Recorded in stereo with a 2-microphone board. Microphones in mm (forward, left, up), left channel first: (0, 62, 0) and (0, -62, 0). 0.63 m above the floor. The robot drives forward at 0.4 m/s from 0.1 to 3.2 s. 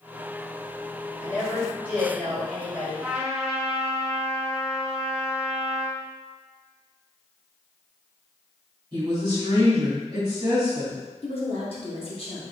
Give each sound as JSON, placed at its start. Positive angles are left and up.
{"t": 1.2, "sound": "a woman speaking", "side_deg": 15, "distance_m": 2.0}
{"t": 3.0, "sound": "a trumpet", "side_deg": -10, "distance_m": 0.8}
{"t": 8.9, "sound": "a woman speaking", "side_deg": -35, "distance_m": 1.7}
{"t": 11.2, "sound": "a woman speaking", "side_deg": 50, "distance_m": 0.9}